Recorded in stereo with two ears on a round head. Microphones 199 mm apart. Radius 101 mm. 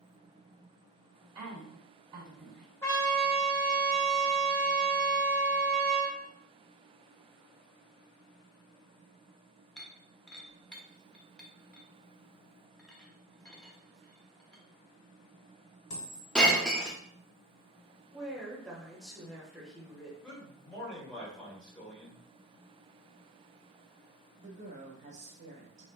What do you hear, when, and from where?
1.4 s a woman speaking: 25° right (ahead or behind), 1.0 m
2.8 s a trumpet: 10° left (ahead or behind), 0.8 m
9.8 s breaking glass: 5° left (ahead or behind), 0.5 m
15.9 s a dropped coin: 60° left (ahead or behind), 1.2 m
18.1 s a woman speaking: centre (ahead or behind), 0.8 m
20.2 s a man speaking: 5° left (ahead or behind), 1.0 m
24.4 s a woman speaking: 35° right (ahead or behind), 0.7 m